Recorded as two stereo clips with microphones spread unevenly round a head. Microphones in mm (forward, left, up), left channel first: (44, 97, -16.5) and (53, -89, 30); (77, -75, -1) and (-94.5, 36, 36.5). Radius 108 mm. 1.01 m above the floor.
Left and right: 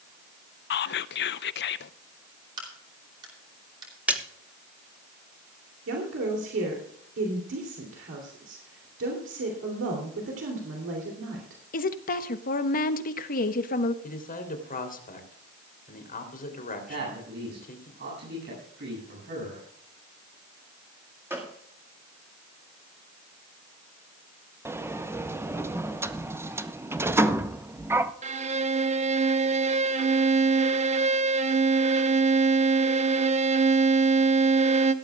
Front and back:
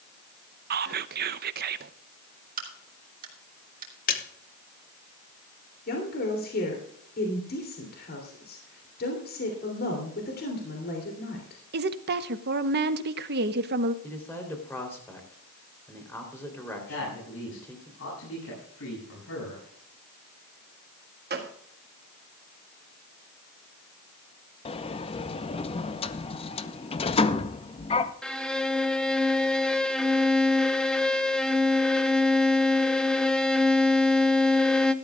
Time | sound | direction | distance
0.7 | whispering | 95° left | 0.6 m
2.6 | a crack | 160° right | 3 m
4.1 | a splash | straight ahead | 1.5 m
5.9 | a woman speaking | 75° right | 3 m
11.7 | a woman speaking | 105° left | 0.9 m
14.0 | a man speaking | 50° left | 3.5 m
16.9 | a man speaking | 60° right | 7.5 m
21.3 | a gunshot | 170° right | 1.7 m
24.6 | a sliding door | straight ahead | 0.8 m
28.2 | a violin | 80° right | 0.7 m